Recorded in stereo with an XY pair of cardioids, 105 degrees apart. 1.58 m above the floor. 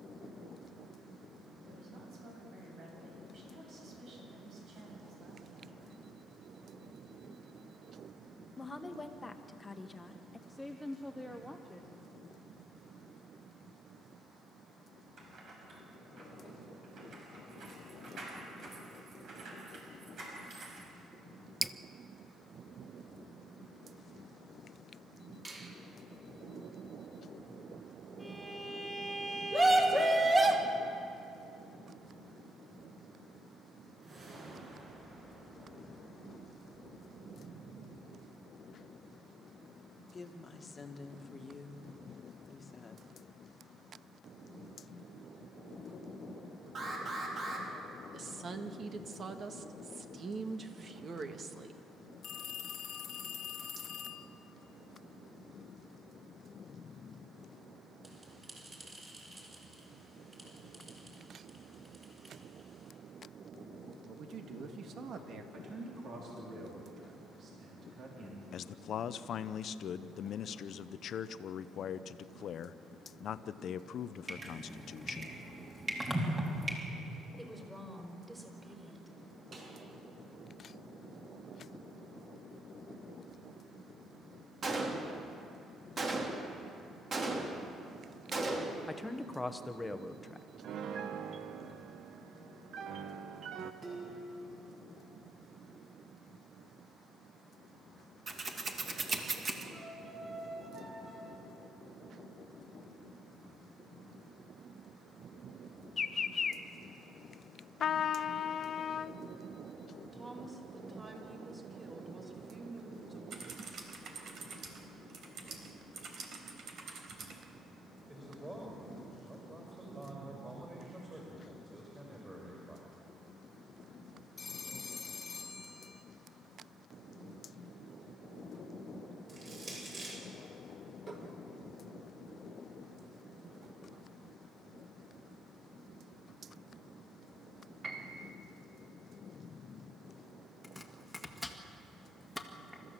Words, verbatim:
Muhammad went back to Khadija. Save them till they are wanted. Give my sending for you, he said. The sun-heated sawdust steamed furiously. What would you do if you saw a bear? I turned across the railroad tracks to cut in. As the clause finally stood, the ministers of the church were required to declare, not that they approved of her constitution. It was wrong, disobedient. I turned across the railroad track.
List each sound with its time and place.
1.7 s a woman speaking: 65° right, 8 m
8.6 s a woman speaking: 20° left, 1.6 m
10.5 s a woman speaking: 5° left, 1.3 m
15.2 s keys jangling: 55° right, 6.5 m
21.6 s dripping: 10° right, 0.6 m
25.4 s a finger snap: 20° right, 5 m
28.2 s a violin: 10° right, 4 m
29.5 s a scream: 25° right, 4 m
34.0 s a whoosh: 40° right, 7.5 m
40.0 s a woman speaking: 30° left, 1.8 m
46.8 s an alarm: 50° right, 5 m
48.1 s a woman speaking: 40° right, 1.9 m
52.2 s a phone ringing: 65° left, 1.4 m
58.0 s a bell: 20° right, 6.5 m
64.0 s a man speaking: 55° right, 1.7 m
65.5 s a man speaking: 55° right, 3.5 m
68.5 s a man speaking: 60° left, 0.7 m
74.3 s dripping: 20° right, 3.5 m
77.4 s a woman speaking: 10° right, 5 m
79.5 s a snare drum: 55° right, 6 m
84.6 s a gunshot: 35° right, 3 m
88.9 s a man speaking: 15° left, 1.2 m
90.6 s a piano: 65° right, 1.2 m
93.8 s dishes clattering: 40° right, 7.5 m
98.3 s scissors: 35° right, 2.5 m
99.7 s a violin: 40° right, 8 m
106.0 s a bird: 40° left, 0.8 m
107.8 s a trumpet: 55° left, 0.7 m
110.1 s a woman speaking: 25° right, 4.5 m
113.3 s typing on a keyboard: 65° right, 3.5 m
118.1 s a man speaking: 15° right, 6 m
124.4 s a phone ringing: 35° left, 2 m
129.3 s crushing: 40° right, 9 m
131.1 s dishes clattering: 35° right, 3 m
137.8 s a piano: 40° right, 2.5 m
140.6 s chopping: 10° left, 1.9 m